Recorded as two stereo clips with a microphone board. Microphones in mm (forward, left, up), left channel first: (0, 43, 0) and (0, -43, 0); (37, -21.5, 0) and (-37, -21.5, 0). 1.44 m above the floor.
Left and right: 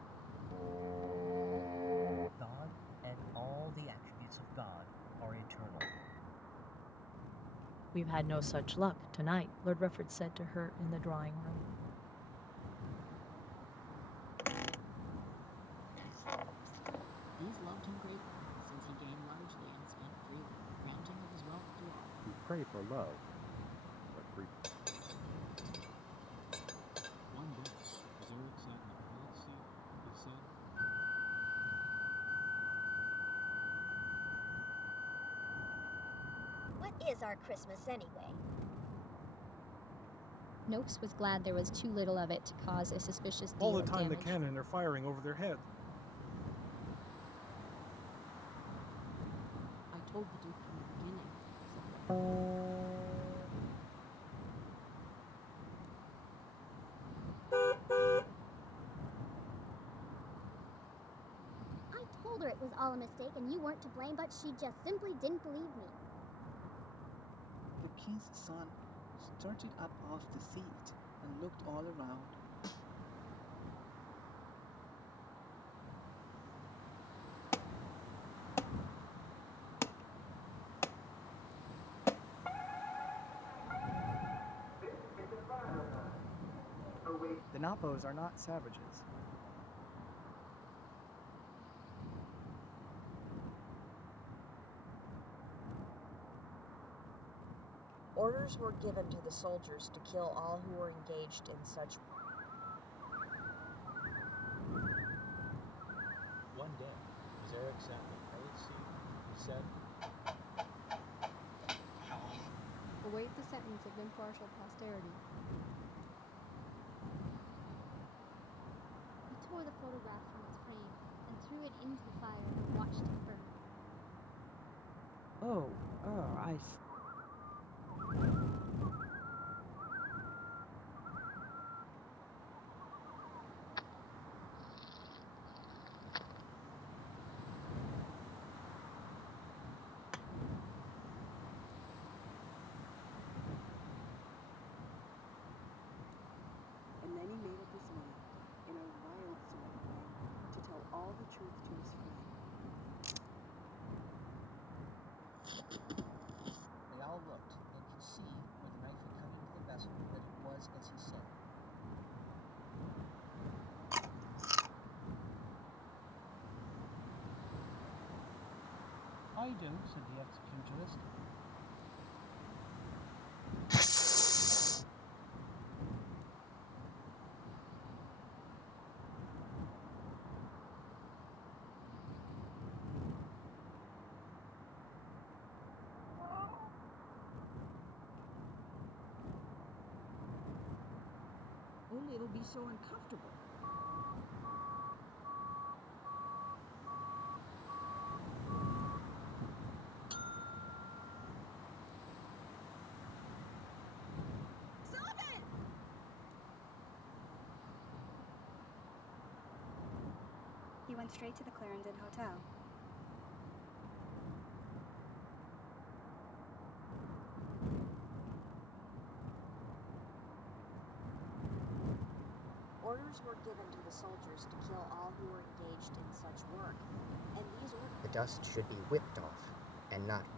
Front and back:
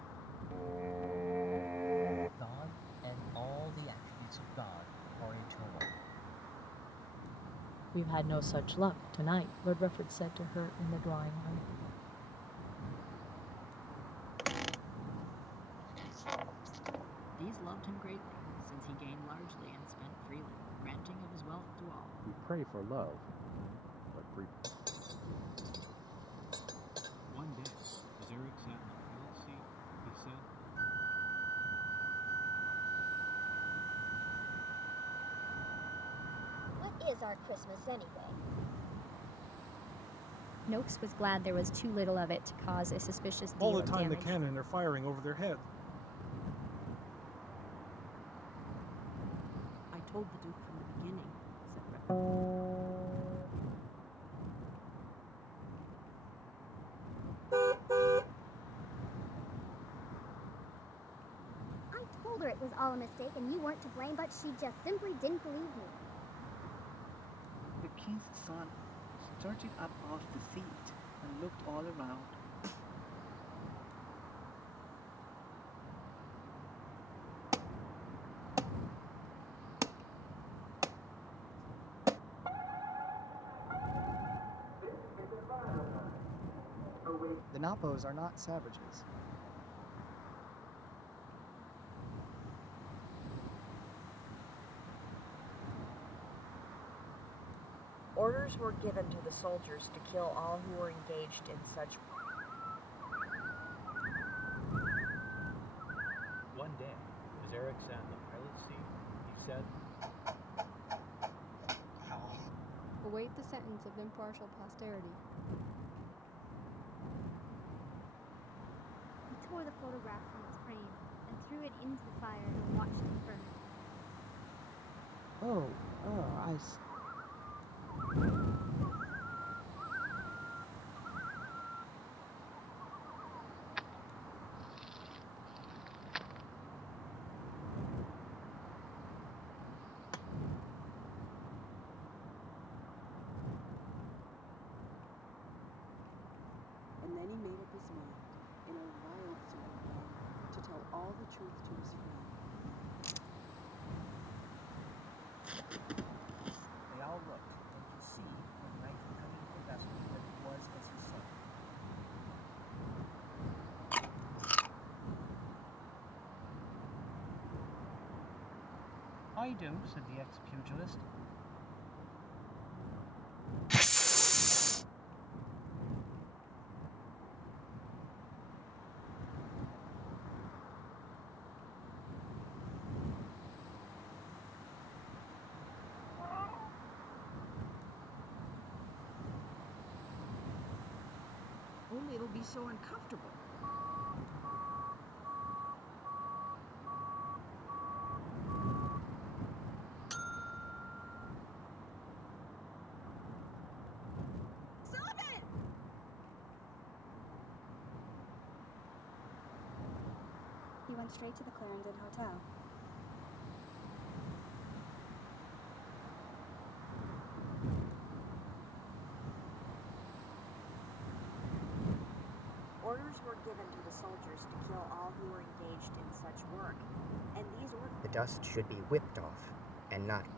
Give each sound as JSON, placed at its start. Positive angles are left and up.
{"t": 0.5, "sound": "singing", "azimuth_deg": -115}
{"t": 2.4, "sound": "a man speaking", "azimuth_deg": -35}
{"t": 5.8, "sound": "a piano", "azimuth_deg": -155}
{"t": 7.9, "sound": "a woman speaking", "azimuth_deg": 5}
{"t": 14.4, "sound": "a squeak", "azimuth_deg": 90}
{"t": 17.4, "sound": "a man speaking", "azimuth_deg": -75}
{"t": 22.2, "sound": "a man speaking", "azimuth_deg": -150}
{"t": 24.6, "sound": "cutlery clinking", "azimuth_deg": -170}
{"t": 27.3, "sound": "a man speaking", "azimuth_deg": -110}
{"t": 30.8, "sound": "a flute", "azimuth_deg": -30}
{"t": 36.8, "sound": "a woman speaking", "azimuth_deg": 180}
{"t": 40.7, "sound": "a woman speaking", "azimuth_deg": -125}
{"t": 43.6, "sound": "a man speaking", "azimuth_deg": -140}
{"t": 49.9, "sound": "a woman speaking", "azimuth_deg": -120}
{"t": 52.1, "sound": "a guitar", "azimuth_deg": -40}
{"t": 57.5, "sound": "a car horn", "azimuth_deg": 145}
{"t": 61.9, "sound": "a woman speaking", "azimuth_deg": -50}
{"t": 67.8, "sound": "a man speaking", "azimuth_deg": -110}
{"t": 72.6, "sound": "a snare drum", "azimuth_deg": 130}
{"t": 77.5, "sound": "an alarm", "azimuth_deg": 145}
{"t": 82.5, "sound": "a fire alarm", "azimuth_deg": 165}
{"t": 87.5, "sound": "a man speaking", "azimuth_deg": 155}
{"t": 98.2, "sound": "a woman speaking", "azimuth_deg": -70}
{"t": 102.1, "sound": "a bird", "azimuth_deg": -85}
{"t": 106.5, "sound": "a man speaking", "azimuth_deg": -65}
{"t": 110.0, "sound": "a whoosh", "azimuth_deg": -170}
{"t": 113.0, "sound": "a woman speaking", "azimuth_deg": 140}
{"t": 119.3, "sound": "a woman speaking", "azimuth_deg": -60}
{"t": 125.4, "sound": "a woman speaking", "azimuth_deg": -160}
{"t": 126.9, "sound": "a bird", "azimuth_deg": -90}
{"t": 133.8, "sound": "keys jangling", "azimuth_deg": 100}
{"t": 140.1, "sound": "chopping", "azimuth_deg": -10}
{"t": 147.0, "sound": "a woman speaking", "azimuth_deg": -145}
{"t": 153.0, "sound": "a crack", "azimuth_deg": -45}
{"t": 155.2, "sound": "tape being pulled", "azimuth_deg": -105}
{"t": 156.9, "sound": "a man speaking", "azimuth_deg": -125}
{"t": 163.9, "sound": "chewing", "azimuth_deg": -55}
{"t": 169.4, "sound": "a man speaking", "azimuth_deg": -95}
{"t": 173.7, "sound": "a hiss", "azimuth_deg": 85}
{"t": 186.2, "sound": "a cat meowing", "azimuth_deg": -65}
{"t": 191.9, "sound": "a woman speaking", "azimuth_deg": -95}
{"t": 193.6, "sound": "a siren", "azimuth_deg": -120}
{"t": 200.1, "sound": "a buzzer", "azimuth_deg": -90}
{"t": 204.8, "sound": "a shout", "azimuth_deg": -45}
{"t": 210.9, "sound": "a woman speaking", "azimuth_deg": -5}
{"t": 222.8, "sound": "a woman speaking", "azimuth_deg": -120}
{"t": 228.0, "sound": "a man speaking", "azimuth_deg": -130}